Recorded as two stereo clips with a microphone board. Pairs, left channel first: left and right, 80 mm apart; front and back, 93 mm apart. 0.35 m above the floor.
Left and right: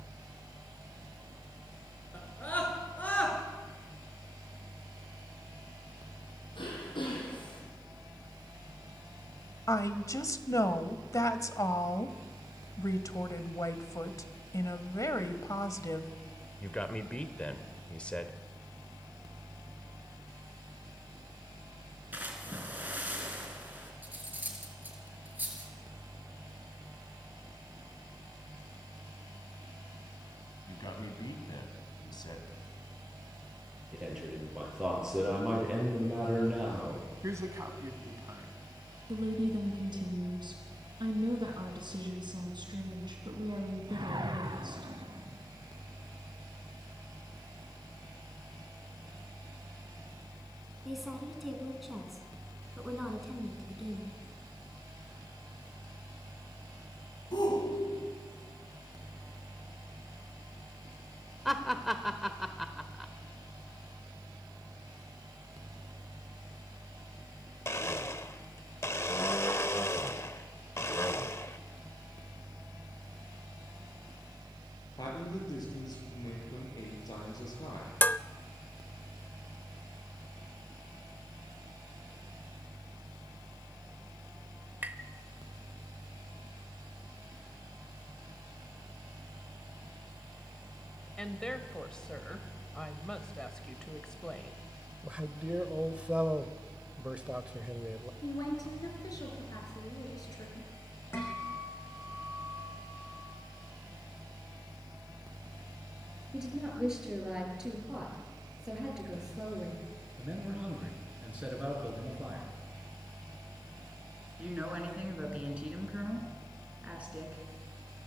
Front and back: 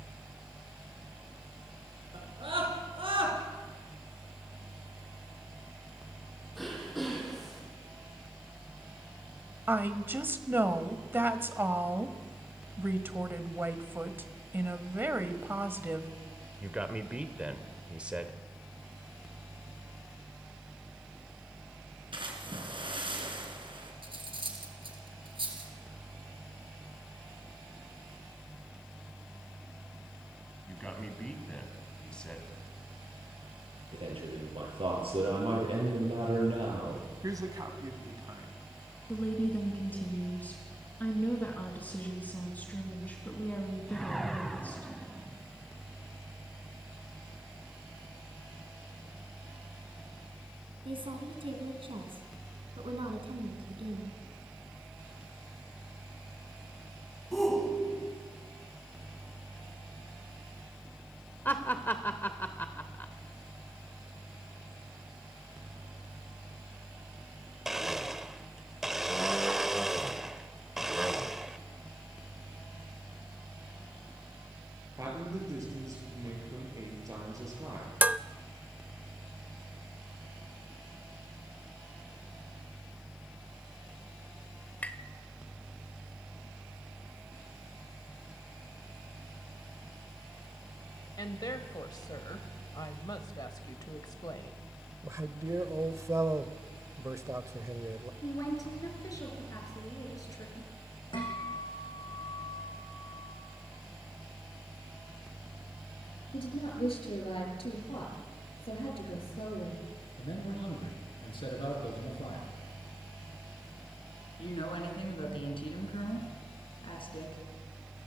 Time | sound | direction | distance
2.1 | a scream | 160° left | 7 m
6.5 | throat clearing | 90° left | 6 m
9.7 | a woman speaking | 120° left | 1.5 m
16.6 | a man speaking | 135° left | 1.4 m
22.1 | a splash | 160° right | 4 m
24.0 | cutlery clinking | 160° right | 4 m
30.7 | a man speaking | 80° left | 3 m
33.9 | a man speaking | 170° right | 8.5 m
37.2 | a man speaking | 135° right | 3 m
39.1 | a woman speaking | 70° right | 3.5 m
43.9 | a whoosh | 90° right | 1.4 m
50.9 | a woman speaking | straight behind | 4 m
57.3 | a shout | 85° left | 2.5 m
61.5 | laughter | 5° right | 1.2 m
67.7 | a blender | 95° left | 0.8 m
75.0 | a man speaking | 125° left | 8 m
78.0 | dishes clattering | 130° left | 0.5 m
84.8 | tapping | 55° right | 1.2 m
91.2 | a woman speaking | 15° left | 1.3 m
95.0 | a man speaking | 155° right | 1.1 m
98.2 | a woman speaking | 50° left | 5.5 m
101.1 | a guitar | 30° left | 5 m
106.3 | a woman speaking | 10° right | 6.5 m
110.2 | a man speaking | 15° right | 6.5 m
114.4 | a woman speaking | 15° right | 5 m